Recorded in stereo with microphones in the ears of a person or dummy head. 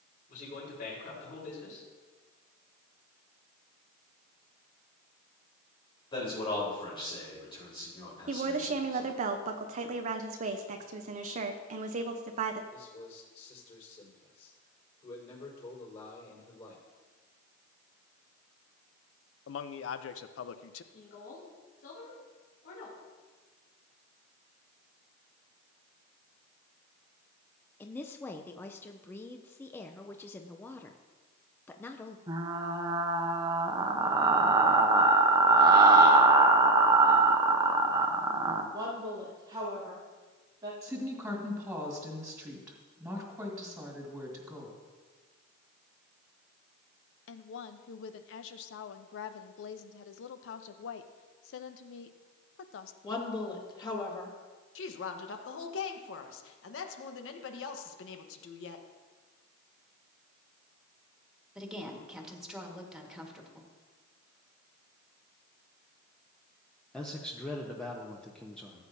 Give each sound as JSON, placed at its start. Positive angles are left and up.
{"t": 0.3, "sound": "a man speaking", "side_deg": 55, "distance_m": 4.5}
{"t": 6.1, "sound": "a man speaking", "side_deg": 30, "distance_m": 4.0}
{"t": 8.3, "sound": "a woman speaking", "side_deg": -45, "distance_m": 0.8}
{"t": 12.7, "sound": "a man speaking", "side_deg": 45, "distance_m": 4.5}
{"t": 19.5, "sound": "a man speaking", "side_deg": 85, "distance_m": 0.7}
{"t": 20.9, "sound": "a woman speaking", "side_deg": 70, "distance_m": 2.5}
{"t": 27.8, "sound": "a woman speaking", "side_deg": 15, "distance_m": 0.6}
{"t": 32.3, "sound": "frying", "side_deg": -20, "distance_m": 0.9}
{"t": 38.7, "sound": "a woman speaking", "side_deg": -25, "distance_m": 3.0}
{"t": 40.8, "sound": "a woman speaking", "side_deg": -5, "distance_m": 1.8}
{"t": 47.3, "sound": "a woman speaking", "side_deg": 80, "distance_m": 0.8}
{"t": 53.0, "sound": "a woman speaking", "side_deg": 30, "distance_m": 2.0}
{"t": 54.8, "sound": "a woman speaking", "side_deg": 80, "distance_m": 1.2}
{"t": 61.5, "sound": "a woman speaking", "side_deg": 0, "distance_m": 1.7}
{"t": 66.9, "sound": "a man speaking", "side_deg": 5, "distance_m": 0.9}